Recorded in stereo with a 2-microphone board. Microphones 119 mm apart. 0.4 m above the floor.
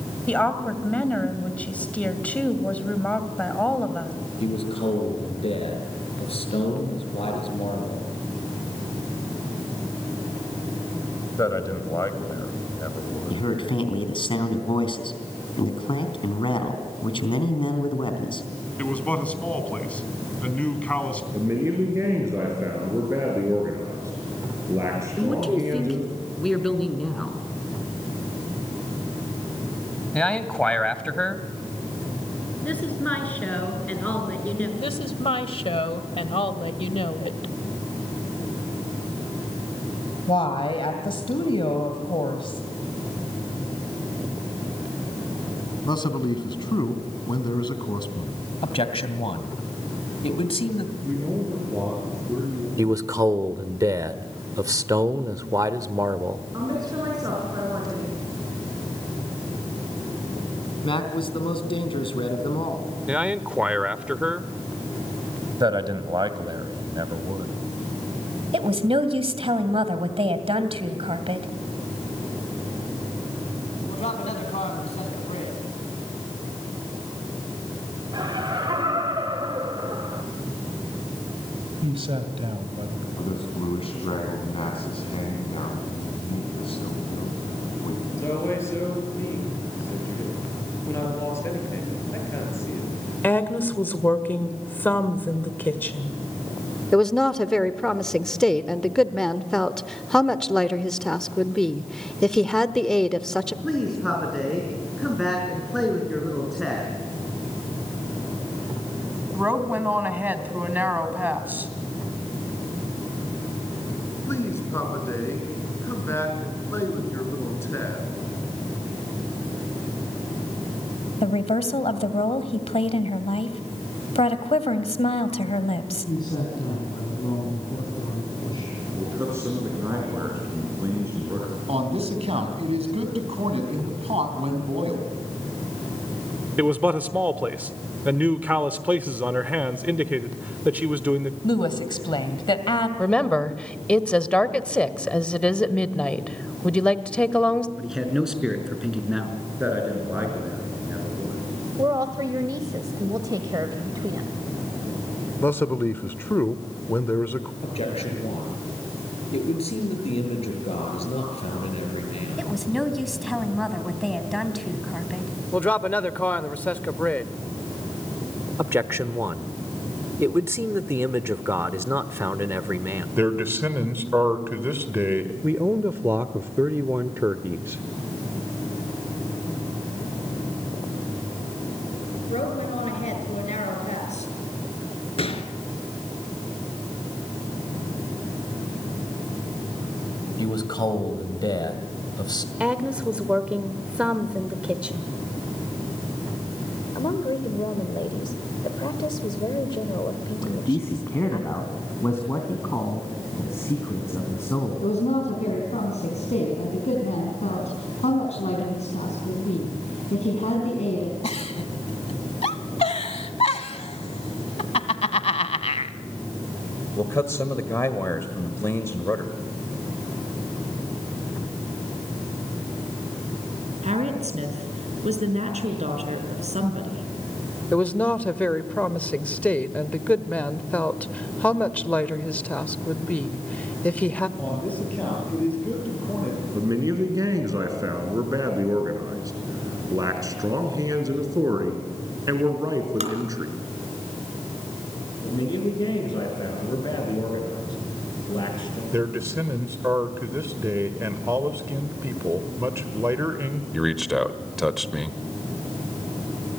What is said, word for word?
The awkward manner in which he steered too was remarked by all of us. He was cold and dead, of stone as white as marble. That I didn't like there, never would. He heard faintly the sound of voices, and the clank and rattle which many men with weapons. It was but a small place, a new callous... The many of the gangs I found were badly organized. Lacked strong What do you think we are building now? May I inquire after her? This is my show, and I'll let you know. This is my show, and I'll let you know it. Why, at the studio, of course. Thus a belief is true when there is a correspondence. Objection one. It would seem that... We know the plot. He was cold and dead, of stone as white as marble. I'll make for myself if I want to be. Mac was the most dangerous red of them all. May I inquire after her? That I didn't like Larry, never would. It was no use telling Mother what they had done to the carpet. We'll drop another car on the side of the bridge. He sat down by the this bluish draggled masses hanging down beneath the stone. So away, so me. When I've lost anything, I can't see it. Agnes was working thumbs in the kitchen. It was not a very promising state, and the good man felt how much lighter his task would be if he had the aid of such a... Please, Papa Day, come back and play with your little Tad. The road went on ahead through a narrow pass. Please, Papa Day, come back and play with your little Tad. The reversal of the role he played in her life brought a quivering smile to her lips. He sat down by the long bush. We'll cut some of the guide wire between flames and butter. On this account, it is good to corn it in the pot when boiled. It was but a small place, and new callous places on her hands indicated that she was doing the... Lewis explained that at... Remember, it's as dark at six as it is at midnight. Would you like to take along? But he had no spirit for painting now. That I didn't like that. We're all three your nieces, and we'll take care of it between us. Thus a belief is true when there is a... Objection one. It would seem that the image of God is not found in every man. It was no use telling Mother what they had done to the carpet. We'll drop another car on the Reseska Bridge. Objection one. It would seem that the image of God is not found in every man. Their descendants are to this day... We owned a flock of thirty-one turkeys. Road went on ahead through a narrow pass. He was cold and dead. Of Agnes was working thumbs in the kitchen. Among Greek and Roman ladies, the practice was very general of painting. What D C cared about was what he called the secrets of the soul. It was not a very promising state, and the good man felt how much lighter his task would be if he had the aid. We'll cut some of the guy wires from the planes and rudder. Harriet Smith was the natural daughter of somebody. It was not a very promising state, and the good man felt how much lighter his task would be if he had... On this account, it is good to corn it. But many of the gangs I found were badly organized, lacked strong hands and authority, and were rife with intrigue. Many of the gangs I found were badly organized, lacked strength. Their descendants are to this day an olive-skinned people, much lighter in... He reached out, touched me.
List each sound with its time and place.
0.3 s a woman speaking: 15° left (ahead or behind), 2.5 m
4.4 s a man speaking: 55° left (ahead or behind), 6.5 m
11.4 s a man speaking: 30° left (ahead or behind), 2.5 m
13.3 s a man speaking: 45° left (ahead or behind), 3.5 m
18.8 s a man speaking: 10° left (ahead or behind), 3.5 m
21.3 s a man speaking: 25° right (ahead or behind), 5 m
25.2 s a man speaking: centre (ahead or behind), 4 m
30.1 s a man speaking: 10° left (ahead or behind), 1.9 m
32.6 s a woman speaking: 15° left (ahead or behind), 6 m
34.8 s a woman speaking: 55° left (ahead or behind), 1.8 m
40.3 s a woman speaking: 50° left (ahead or behind), 2.5 m
45.9 s a man speaking: 40° left (ahead or behind), 2.5 m
48.6 s a man speaking: 55° left (ahead or behind), 2 m
51.0 s a man speaking: 15° right (ahead or behind), 9.5 m
52.8 s a man speaking: 30° right (ahead or behind), 1.1 m
56.5 s a woman speaking: 35° right (ahead or behind), 5.5 m
60.8 s a man speaking: 50° left (ahead or behind), 3 m
63.1 s a man speaking: 10° right (ahead or behind), 0.8 m
65.6 s a man speaking: 40° right (ahead or behind), 1.9 m
68.5 s a woman speaking: 55° right (ahead or behind), 2 m
73.9 s a man speaking: 70° left (ahead or behind), 3.5 m
78.1 s laughter: 40° right (ahead or behind), 2 m
81.8 s a man speaking: 55° right (ahead or behind), 2.0 m
83.2 s a man speaking: 55° left (ahead or behind), 3.5 m
88.0 s a woman speaking: 25° left (ahead or behind), 9 m
93.2 s a woman speaking: 15° left (ahead or behind), 1.6 m
96.9 s a woman speaking: 5° left (ahead or behind), 0.8 m
103.6 s a man speaking: centre (ahead or behind), 5 m
109.3 s a woman speaking: 15° right (ahead or behind), 3 m
114.3 s a man speaking: 20° left (ahead or behind), 6 m
121.2 s a woman speaking: 60° left (ahead or behind), 2 m
126.1 s a man speaking: 40° left (ahead or behind), 5 m
129.0 s a man speaking: 20° right (ahead or behind), 5 m
131.7 s a man speaking: 65° right (ahead or behind), 4 m
136.6 s a man speaking: 15° right (ahead or behind), 0.8 m
141.4 s a woman speaking: 40° left (ahead or behind), 2.5 m
143.0 s a woman speaking: 10° left (ahead or behind), 1.3 m
147.8 s a man speaking: 5° right (ahead or behind), 4.5 m
149.6 s a man speaking: 20° right (ahead or behind), 5.5 m
151.8 s a woman speaking: 35° right (ahead or behind), 1.4 m
155.4 s a man speaking: 20° left (ahead or behind), 0.9 m
157.6 s a man speaking: 60° left (ahead or behind), 7 m
162.4 s a woman speaking: centre (ahead or behind), 2.5 m
165.5 s a man speaking: 15° left (ahead or behind), 0.9 m
168.6 s a man speaking: 20° right (ahead or behind), 0.9 m
173.2 s a man speaking: 20° right (ahead or behind), 1.8 m
175.4 s a man speaking: 20° right (ahead or behind), 0.8 m
182.3 s a woman speaking: 75° left (ahead or behind), 5.5 m
185.2 s a gunshot: 60° left (ahead or behind), 2 m
190.4 s a man speaking: 40° left (ahead or behind), 2.5 m
192.6 s a woman speaking: 10° right (ahead or behind), 1.1 m
196.9 s a woman speaking: 40° left (ahead or behind), 1.4 m
200.4 s a man speaking: 20° left (ahead or behind), 2.5 m
204.8 s a woman speaking: 75° left (ahead or behind), 4 m
211.2 s a giggle: 65° left (ahead or behind), 1.0 m
217.0 s a man speaking: 25° left (ahead or behind), 1.4 m
223.8 s a woman speaking: 75° right (ahead or behind), 4.5 m
227.7 s a woman speaking: 10° left (ahead or behind), 1.1 m
234.4 s a man speaking: 15° left (ahead or behind), 8 m
236.5 s a man speaking: 30° right (ahead or behind), 4 m
243.0 s tapping: 80° right, 4 m
245.2 s a man speaking: 35° left (ahead or behind), 6.5 m
248.9 s a man speaking: 25° right (ahead or behind), 1.4 m
253.7 s a man speaking: centre (ahead or behind), 1.2 m